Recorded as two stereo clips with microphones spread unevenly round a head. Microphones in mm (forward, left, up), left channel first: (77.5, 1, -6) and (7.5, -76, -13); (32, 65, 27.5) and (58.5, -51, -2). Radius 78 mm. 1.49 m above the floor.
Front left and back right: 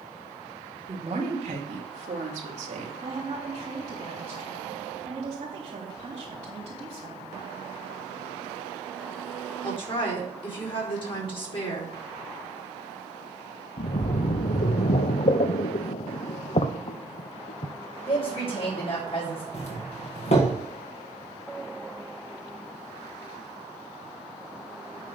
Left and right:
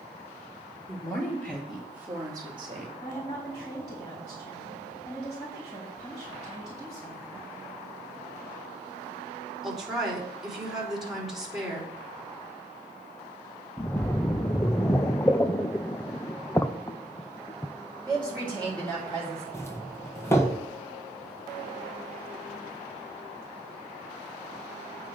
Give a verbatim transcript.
Good morning, Peggy, Florence would say. We have not been trained together, Mister Bradley, and it is nothing short of punishment to him to do so. I'll try it if you have the time to spare. Bibbs retained enough presence.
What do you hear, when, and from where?
0.9 s a woman speaking: 170° left, 2.5 m; by 2.9 s 130° right, 2 m
3.0 s a woman speaking: 170° left, 3.5 m
9.6 s a woman speaking: 10° left, 3.5 m
13.8 s a splash: 25° left, 0.5 m
18.1 s a woman speaking: 25° left, 4 m
19.5 s a doorbell: 35° left, 1.7 m